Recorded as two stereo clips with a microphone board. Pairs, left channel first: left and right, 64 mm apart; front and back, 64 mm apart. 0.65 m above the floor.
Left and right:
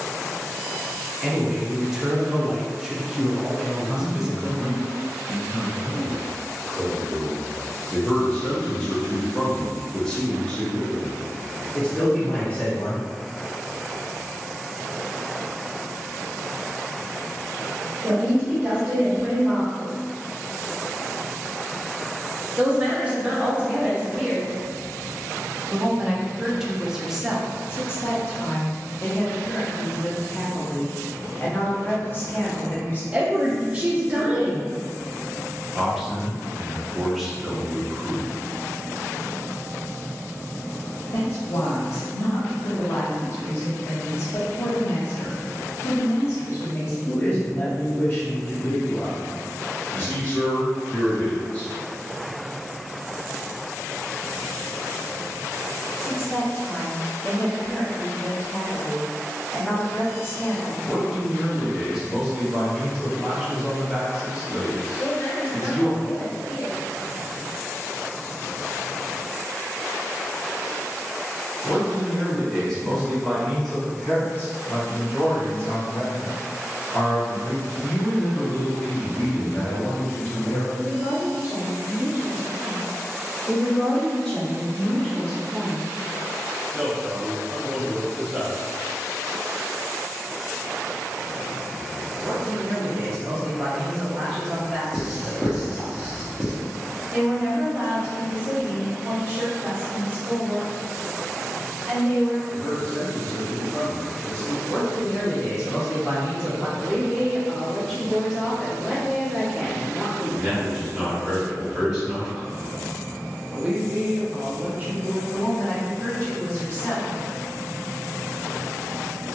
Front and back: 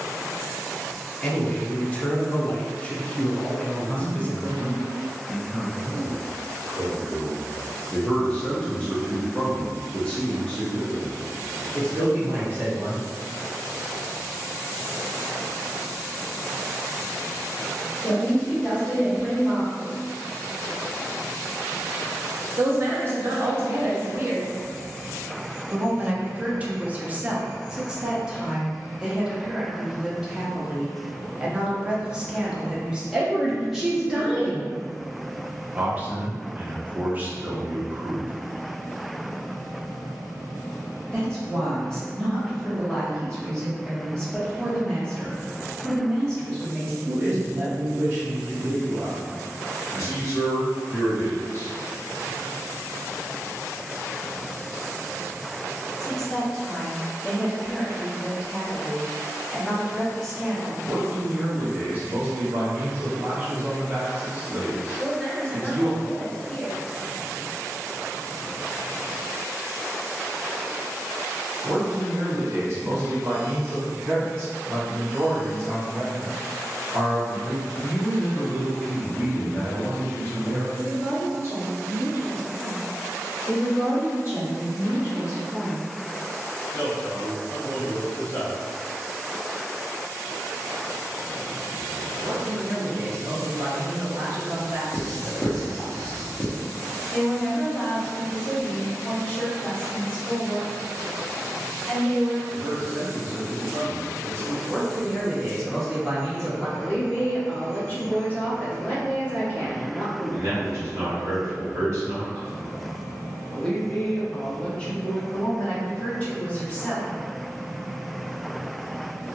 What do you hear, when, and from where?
1.2 s a man speaking: 30° right, 0.5 m
3.7 s a man speaking: 150° left, 1.4 m
5.8 s a man speaking: 155° right, 1.4 m
7.9 s a man speaking: 35° left, 0.8 m
11.7 s a man speaking: 145° left, 1.1 m
18.0 s a woman speaking: 60° right, 1.3 m
22.6 s a woman speaking: 150° right, 0.8 m
25.7 s a woman speaking: 155° right, 0.5 m
27.7 s a woman speaking: 115° left, 0.8 m
33.1 s a woman speaking: 100° right, 0.5 m
35.8 s a man speaking: 170° right, 0.6 m
41.1 s a woman speaking: 80° left, 0.9 m
47.1 s a man speaking: 135° left, 0.9 m
49.9 s a man speaking: 35° left, 1.7 m
56.0 s a woman speaking: 80° left, 1.1 m
60.8 s a man speaking: 155° right, 0.9 m
65.0 s a woman speaking: 50° left, 0.8 m
71.6 s a man speaking: 175° left, 1.3 m
73.9 s a man speaking: 140° left, 1.3 m
77.8 s a man speaking: 55° left, 1.4 m
80.7 s a woman speaking: 140° right, 1.2 m
83.5 s a woman speaking: 20° left, 1.7 m
86.7 s a man speaking: 25° right, 0.9 m
92.2 s a man speaking: 170° right, 1.0 m
94.9 s writing: 60° right, 1.1 m
97.1 s a woman speaking: 55° right, 1.1 m
102.5 s a man speaking: 150° left, 1.0 m
104.7 s a man speaking: 90° left, 1.5 m
106.8 s a woman speaking: 10° right, 1.0 m
110.3 s a man speaking: 150° right, 1.4 m
113.5 s a woman speaking: 60° right, 0.6 m
115.3 s a woman speaking: 50° left, 1.3 m